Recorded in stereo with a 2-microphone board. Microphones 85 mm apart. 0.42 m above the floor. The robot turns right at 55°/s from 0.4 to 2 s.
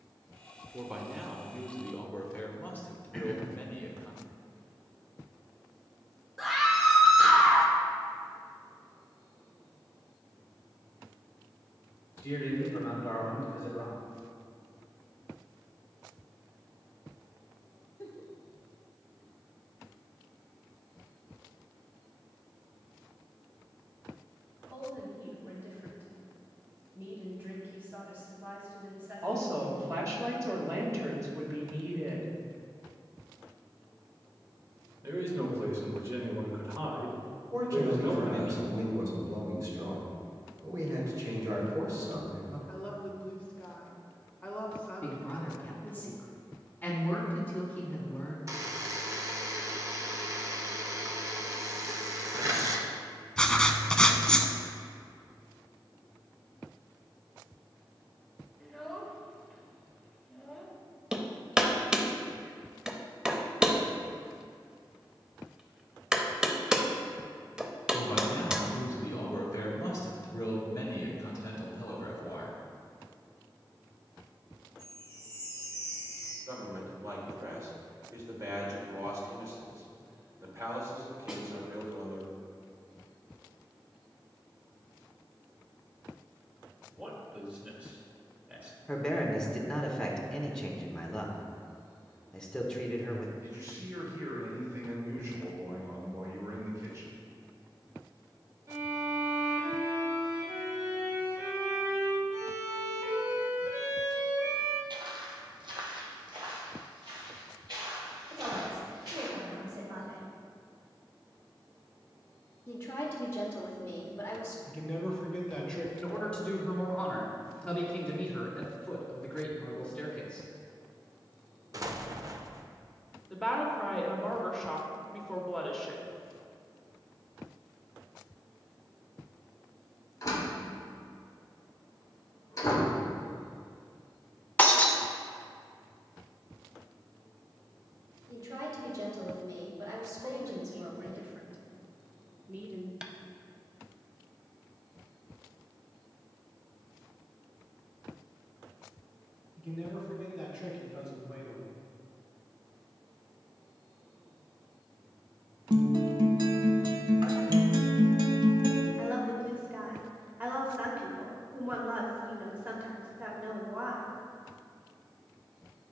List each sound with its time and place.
0.7 s a man speaking: 35° right, 0.9 m; by 4.1 s 35° left, 0.9 m
3.1 s throat clearing: 10° left (ahead or behind), 0.8 m
6.4 s a scream: centre (ahead or behind), 0.8 m
12.2 s a man speaking: 30° left (ahead or behind), 2.5 m
18.0 s a giggle: 35° left (ahead or behind), 1.0 m
24.7 s a woman speaking: 25° right (ahead or behind), 2.5 m
29.2 s a woman speaking: 40° right (ahead or behind), 1.8 m
35.0 s a man speaking: 35° right (ahead or behind), 1.4 m
37.5 s a man speaking: 45° right (ahead or behind), 1.7 m
42.7 s a woman speaking: 20° left (ahead or behind), 1.3 m
45.0 s a woman speaking: 25° left (ahead or behind), 1.6 m
48.5 s a buzzer: 40° right (ahead or behind), 0.7 m
53.4 s writing: 10° left (ahead or behind), 0.5 m
58.6 s a child speaking: centre (ahead or behind), 0.8 m
61.1 s hammering: 10° right (ahead or behind), 0.6 m
67.9 s a man speaking: 40° left (ahead or behind), 2 m
74.8 s a chime: 30° left (ahead or behind), 1.6 m
76.5 s a man speaking: 40° right (ahead or behind), 1.6 m
81.3 s a snare drum: 10° right (ahead or behind), 1.2 m
86.9 s a man speaking: 15° right (ahead or behind), 1.7 m
88.9 s a man speaking: 10° left (ahead or behind), 0.8 m
93.4 s a man speaking: 40° right (ahead or behind), 1.5 m
98.7 s a violin: 40° right (ahead or behind), 1.6 m
104.9 s footsteps: 65° right (ahead or behind), 0.8 m; by 109.3 s 60° right (ahead or behind), 4 m
108.3 s a woman speaking: 50° right (ahead or behind), 2.0 m
112.7 s a woman speaking: 30° left (ahead or behind), 0.9 m
114.7 s a man speaking: 10° left (ahead or behind), 1.4 m
116.0 s a man speaking: 15° left (ahead or behind), 1.7 m
121.7 s an explosion: 45° right (ahead or behind), 0.5 m
123.3 s a woman speaking: 5° left (ahead or behind), 1.0 m
130.2 s a door slam: 40° left (ahead or behind), 1.6 m
134.6 s breaking glass: 20° left (ahead or behind), 0.7 m
138.3 s a woman speaking: 45° right (ahead or behind), 1.9 m
140.2 s a woman speaking: 20° right (ahead or behind), 1.0 m
143.0 s tapping: 10° right (ahead or behind), 0.5 m
149.6 s a man speaking: 10° right (ahead or behind), 2 m
155.7 s a guitar: 65° right (ahead or behind), 0.7 m
159.0 s a woman speaking: 20° right (ahead or behind), 1.4 m